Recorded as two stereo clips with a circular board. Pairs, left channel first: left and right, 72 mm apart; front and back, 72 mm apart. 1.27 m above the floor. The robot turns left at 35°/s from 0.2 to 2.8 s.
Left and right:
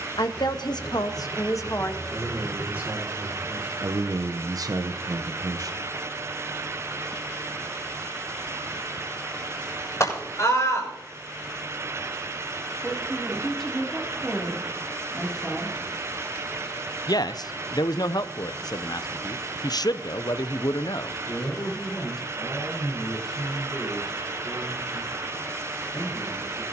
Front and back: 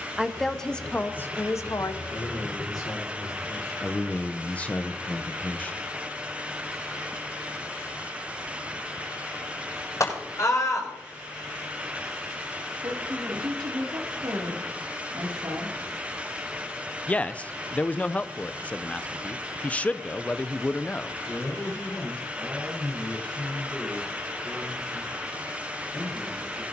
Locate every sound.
0.2 s a woman speaking: 95° left, 1.2 m; by 2.0 s 35° left, 1.2 m
2.1 s a man speaking: straight ahead, 4 m; by 3.9 s 25° right, 4 m
3.8 s a man speaking: 70° right, 0.7 m
10.0 s a scream: 45° left, 7 m
12.8 s a woman speaking: 175° left, 2.5 m
17.1 s a man speaking: 70° left, 0.5 m
21.3 s a man speaking: 75° left, 5 m